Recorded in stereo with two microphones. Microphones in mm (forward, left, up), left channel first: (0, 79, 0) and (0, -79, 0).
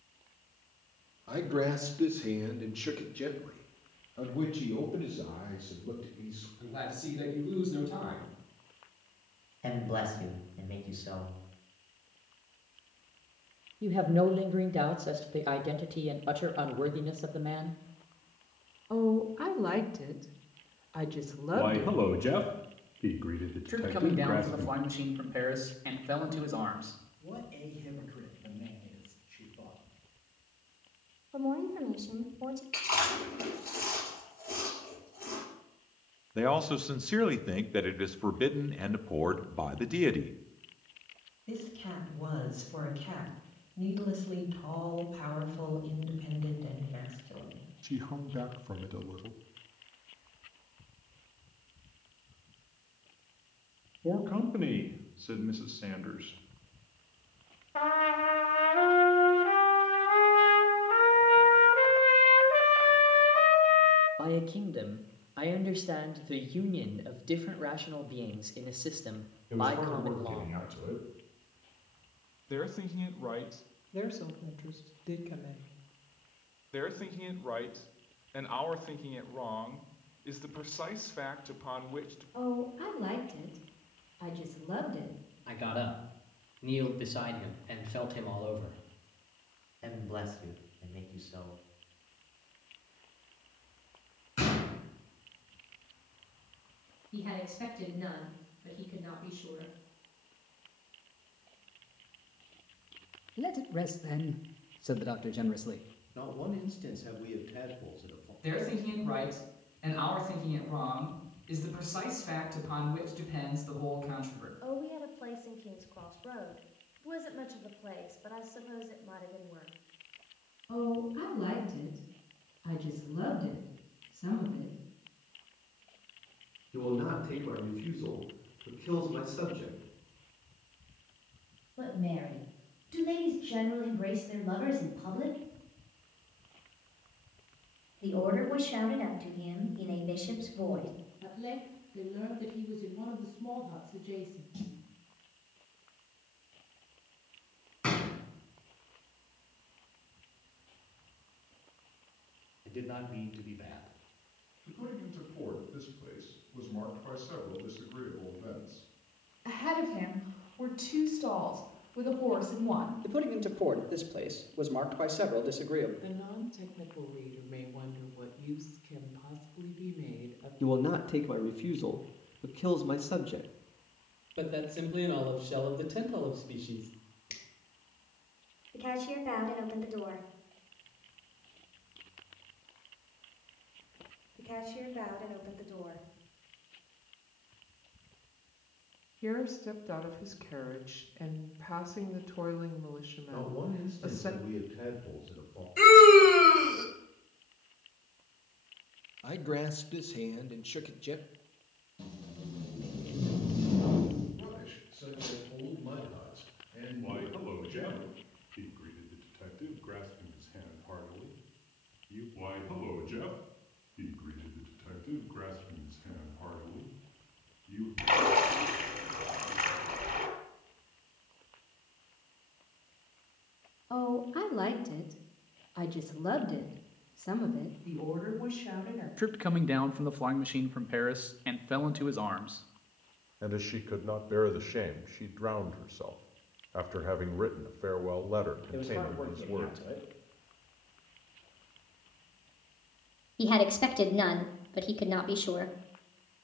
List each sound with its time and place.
1.3 s a man speaking: 30° right (ahead or behind), 1.7 m; by 6.5 s 65° left (ahead or behind), 2.5 m
6.6 s a man speaking: 40° left (ahead or behind), 6.5 m
9.6 s a man speaking: 65° left (ahead or behind), 3.5 m
13.8 s a woman speaking: 35° right (ahead or behind), 0.8 m
18.9 s a woman speaking: centre (ahead or behind), 0.9 m
21.6 s a man speaking: 20° left (ahead or behind), 1.0 m
23.7 s a man speaking: 20° right (ahead or behind), 1.8 m
27.2 s a man speaking: 80° left, 3.5 m
31.3 s a woman speaking: 25° right (ahead or behind), 1.8 m
32.7 s chewing: 80° left, 4.5 m
36.4 s a man speaking: 5° right (ahead or behind), 0.6 m
41.5 s a woman speaking: 50° left (ahead or behind), 3.5 m
47.8 s a man speaking: 25° right (ahead or behind), 0.9 m
54.0 s a man speaking: 10° right (ahead or behind), 1.3 m
57.8 s a trumpet: 45° left (ahead or behind), 1.0 m
64.2 s a man speaking: 30° right (ahead or behind), 0.9 m
69.5 s a man speaking: 45° right (ahead or behind), 2 m
72.5 s a man speaking: 25° left (ahead or behind), 0.8 m
73.9 s a woman speaking: 45° left (ahead or behind), 1.5 m
76.7 s a man speaking: 10° left (ahead or behind), 1.0 m
82.3 s a woman speaking: 45° left (ahead or behind), 2.5 m
85.5 s a man speaking: 60° left (ahead or behind), 1.8 m
89.8 s a man speaking: 65° left (ahead or behind), 3.5 m
94.4 s a gunshot: 50° left (ahead or behind), 5.5 m
97.1 s a woman speaking: 85° left, 4.5 m
103.4 s a man speaking: 30° left (ahead or behind), 0.5 m
106.2 s a man speaking: 65° left (ahead or behind), 1.4 m
108.4 s a man speaking: 80° left, 6.5 m
114.6 s a woman speaking: 15° left (ahead or behind), 2 m
120.7 s a woman speaking: 40° left (ahead or behind), 5.5 m
126.7 s a man speaking: 60° left (ahead or behind), 7 m
131.8 s a woman speaking: 65° left (ahead or behind), 3 m
138.0 s a woman speaking: 65° left (ahead or behind), 4 m
141.2 s a woman speaking: 40° left (ahead or behind), 6 m
144.5 s a snare drum: 45° right (ahead or behind), 1.6 m
147.8 s a gunshot: 5° left (ahead or behind), 1.6 m
152.7 s a man speaking: 55° left (ahead or behind), 2 m
154.7 s a man speaking: 55° left (ahead or behind), 6 m
159.4 s a woman speaking: 65° left (ahead or behind), 3.5 m
163.0 s a man speaking: 40° right (ahead or behind), 1.5 m
166.0 s a woman speaking: 80° left, 1.9 m
170.6 s a man speaking: 40° left (ahead or behind), 0.8 m
174.4 s a man speaking: 40° right (ahead or behind), 2.0 m
177.3 s a finger snap: 70° left (ahead or behind), 1.8 m
178.7 s a woman speaking: 55° left (ahead or behind), 2.5 m
184.4 s a woman speaking: 70° left (ahead or behind), 2 m
189.2 s a woman speaking: 20° left (ahead or behind), 1.2 m
193.3 s a man speaking: 50° left (ahead or behind), 3 m
195.8 s a scream: 65° left (ahead or behind), 4 m
199.2 s a man speaking: 40° left (ahead or behind), 0.7 m
202.0 s tape being pulled: 30° left (ahead or behind), 2.5 m
204.3 s a man speaking: 55° left (ahead or behind), 4.5 m
207.0 s a man speaking: 60° left (ahead or behind), 2.5 m
212.3 s a man speaking: 70° left (ahead or behind), 5.5 m
218.0 s a splash: 60° right (ahead or behind), 2.0 m
223.9 s a woman speaking: 25° left (ahead or behind), 1.3 m
227.8 s a woman speaking: 60° left (ahead or behind), 3.5 m
229.2 s a man speaking: 10° right (ahead or behind), 0.6 m
233.4 s a man speaking: 20° right (ahead or behind), 0.8 m
238.7 s a man speaking: 35° left (ahead or behind), 2.5 m
243.4 s a woman speaking: 30° left (ahead or behind), 1.1 m